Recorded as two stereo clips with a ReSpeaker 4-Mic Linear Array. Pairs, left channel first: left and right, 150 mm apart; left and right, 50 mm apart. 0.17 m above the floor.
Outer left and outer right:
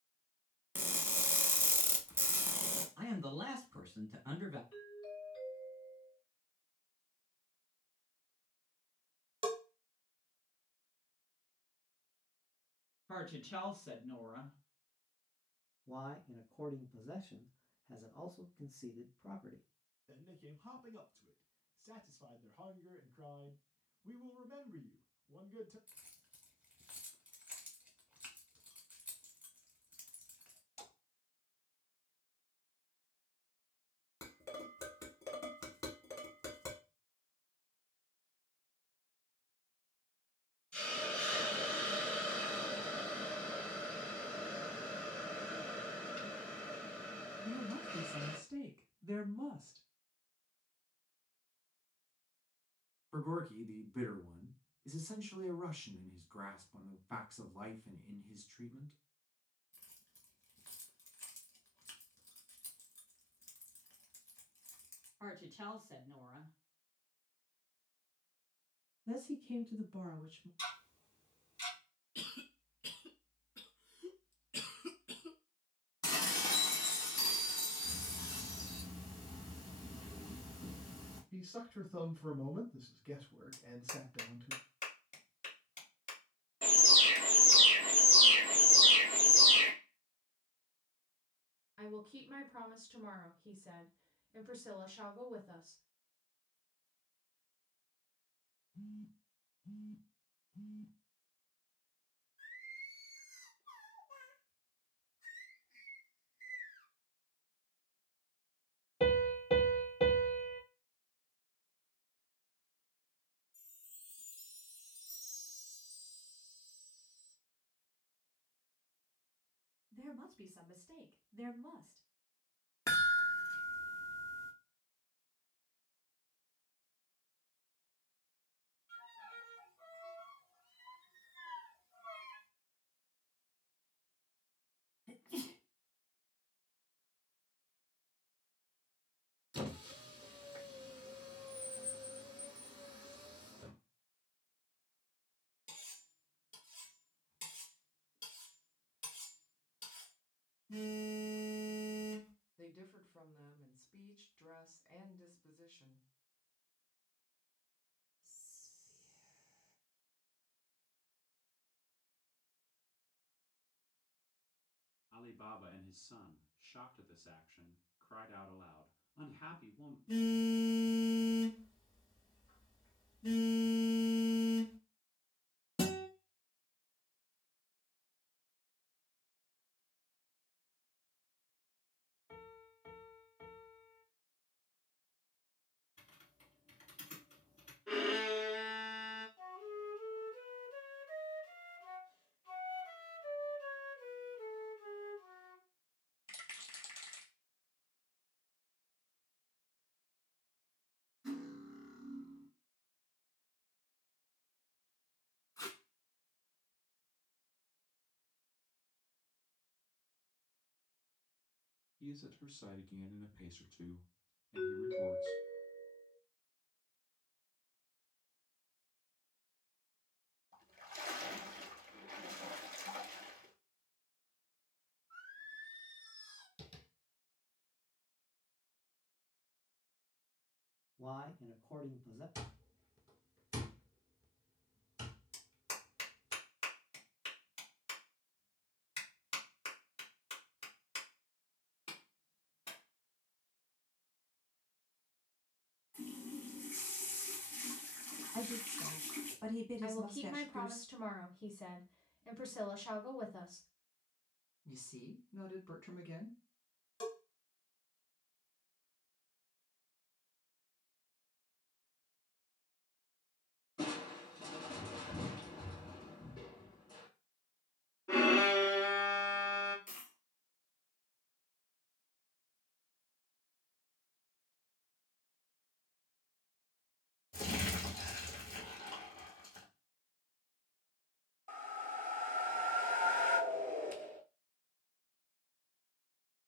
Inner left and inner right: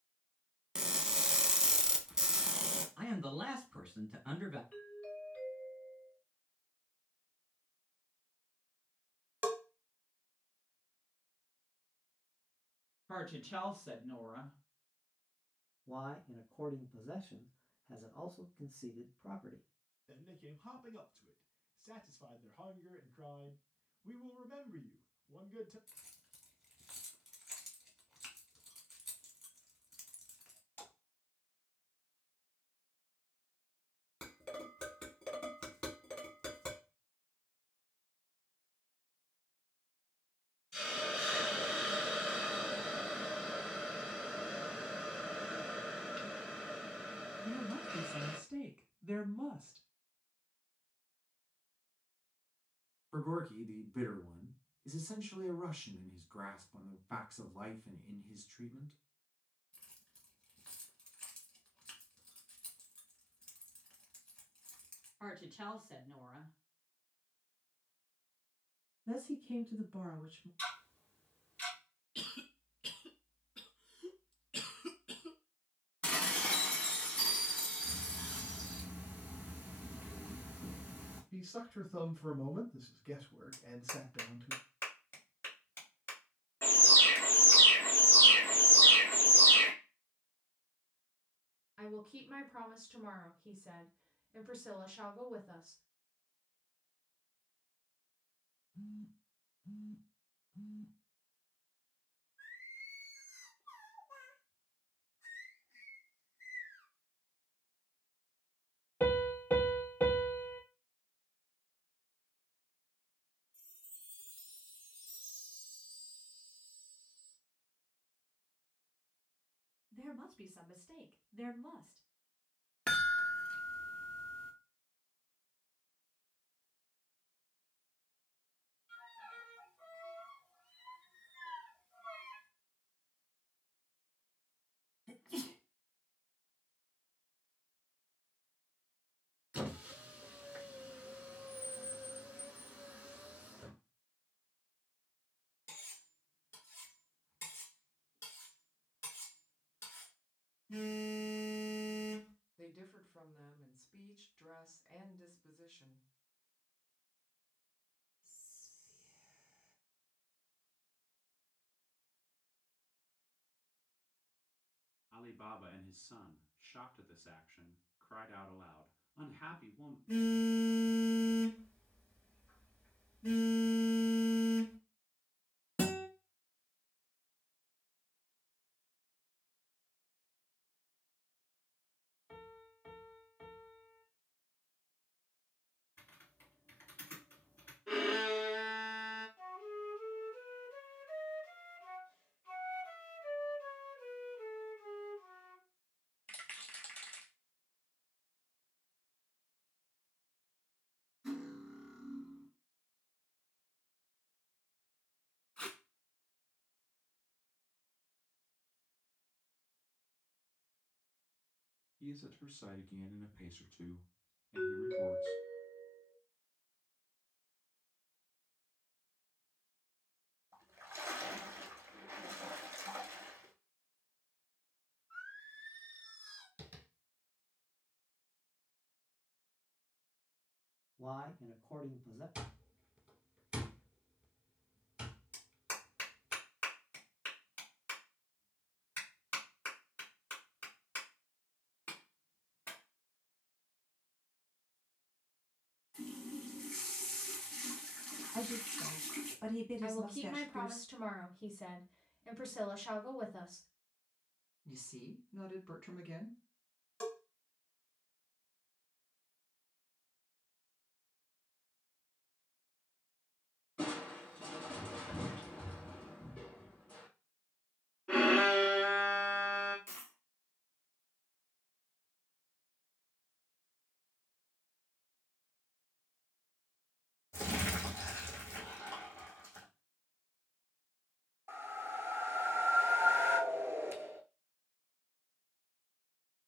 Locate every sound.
0.8 s crushing: 15° right (ahead or behind), 0.5 m
3.0 s a man speaking: 20° right (ahead or behind), 1.1 m
4.7 s a doorbell: 35° left (ahead or behind), 1.9 m
9.4 s a bell: 35° right (ahead or behind), 0.7 m
13.1 s a woman speaking: 5° left (ahead or behind), 1.7 m
15.9 s a man speaking: 20° left (ahead or behind), 1.6 m
20.1 s a man speaking: 15° right (ahead or behind), 1.1 m
25.9 s keys jangling: 5° right (ahead or behind), 1.0 m
30.8 s a splash: 45° left (ahead or behind), 1.1 m
34.2 s dishes clattering: 20° left (ahead or behind), 0.9 m
40.7 s a hiss: 5° left (ahead or behind), 1.5 m
47.4 s a woman speaking: 20° right (ahead or behind), 1.3 m
53.1 s a man speaking: centre (ahead or behind), 1.1 m
59.7 s keys jangling: 20° left (ahead or behind), 1.1 m
65.2 s a woman speaking: 20° right (ahead or behind), 1.0 m
69.1 s a woman speaking: 25° right (ahead or behind), 1.1 m
70.6 s ticking: 30° left (ahead or behind), 2.0 m
72.2 s a cough: 20° left (ahead or behind), 1.4 m
76.0 s dishes clattering: 25° left (ahead or behind), 0.8 m
77.8 s ticking: 40° right (ahead or behind), 0.8 m
81.3 s a man speaking: 5° right (ahead or behind), 1.3 m
83.5 s a clap: 55° left (ahead or behind), 1.7 m
86.6 s an alarm: 55° left (ahead or behind), 1.4 m
91.8 s a woman speaking: 15° right (ahead or behind), 1.6 m
98.7 s a phone buzzing: 55° left (ahead or behind), 0.8 m
102.4 s singing: 65° left (ahead or behind), 1.0 m
109.0 s a piano: 45° left (ahead or behind), 0.7 m
113.5 s a chime: 20° left (ahead or behind), 1.6 m
119.9 s a woman speaking: 20° right (ahead or behind), 1.6 m
122.9 s a chime: 20° left (ahead or behind), 0.5 m
128.9 s a violin: 20° left (ahead or behind), 1.3 m
135.1 s a sneeze: 10° left (ahead or behind), 1.0 m
139.5 s a squeak: 35° right (ahead or behind), 0.7 m
145.7 s cutlery clinking: 60° left (ahead or behind), 1.4 m
150.7 s a phone buzzing: 20° left (ahead or behind), 1.3 m
152.6 s a woman speaking: 10° left (ahead or behind), 1.0 m
158.2 s whispering: 25° right (ahead or behind), 1.3 m
165.1 s a man speaking: 40° left (ahead or behind), 2 m
170.1 s a phone buzzing: 35° left (ahead or behind), 2.0 m
175.8 s a guitar: 40° left (ahead or behind), 0.9 m
182.3 s a piano: 10° left (ahead or behind), 1.6 m
186.0 s typing on a keyboard: 50° left (ahead or behind), 2.0 m
187.9 s a violin: centre (ahead or behind), 0.7 m
189.4 s a flute: 35° left (ahead or behind), 0.9 m
196.3 s a rattle: 35° left (ahead or behind), 1.1 m
201.2 s cutlery clinking: 5° right (ahead or behind), 1.3 m
205.6 s tape being pulled: 25° left (ahead or behind), 0.6 m
212.0 s a man speaking: 30° left (ahead or behind), 1.2 m
214.6 s a doorbell: 30° left (ahead or behind), 2.0 m
220.5 s a splash: 70° right (ahead or behind), 0.7 m
225.1 s singing: 30° left (ahead or behind), 1.7 m
226.6 s tapping: 45° right (ahead or behind), 0.9 m
231.0 s a man speaking: 15° left (ahead or behind), 1.3 m
232.3 s an alarm clock: 20° right (ahead or behind), 1.1 m
235.3 s a clap: 40° left (ahead or behind), 1.8 m
241.9 s a clap: 45° left (ahead or behind), 1.6 m
245.9 s a running tap: 10° left (ahead or behind), 0.8 m
248.3 s a woman speaking: 20° right (ahead or behind), 1.2 m
249.8 s a woman speaking: 5° left (ahead or behind), 1.3 m
254.7 s a woman speaking: 15° left (ahead or behind), 1.7 m
257.0 s a bell: 35° left (ahead or behind), 1.2 m
263.8 s crushing: 30° left (ahead or behind), 1.9 m
268.1 s a violin: 20° left (ahead or behind), 0.8 m
269.9 s a dropped coin: 60° left (ahead or behind), 0.9 m
277.3 s crumpling: 75° left (ahead or behind), 1.4 m
281.5 s a whoosh: 60° right (ahead or behind), 0.5 m